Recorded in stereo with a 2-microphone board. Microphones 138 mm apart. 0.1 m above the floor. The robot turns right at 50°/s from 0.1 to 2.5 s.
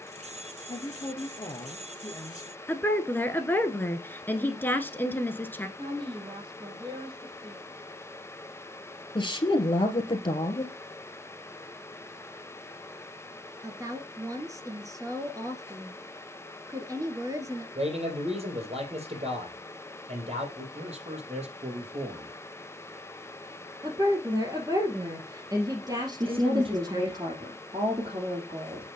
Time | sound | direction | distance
0.7 | a woman speaking | 55° left | 1.5 m
2.7 | a woman speaking | 15° left (ahead or behind) | 1.1 m
5.8 | a woman speaking | 35° right (ahead or behind) | 4 m
9.2 | a woman speaking | 35° left (ahead or behind) | 1.8 m
13.6 | a woman speaking | 25° right (ahead or behind) | 1.2 m
17.8 | a man speaking | 50° right (ahead or behind) | 3 m
20.8 | a man speaking | 50° right (ahead or behind) | 3.5 m
23.8 | a woman speaking | 25° right (ahead or behind) | 1.9 m
26.2 | a woman speaking | 40° right (ahead or behind) | 2.5 m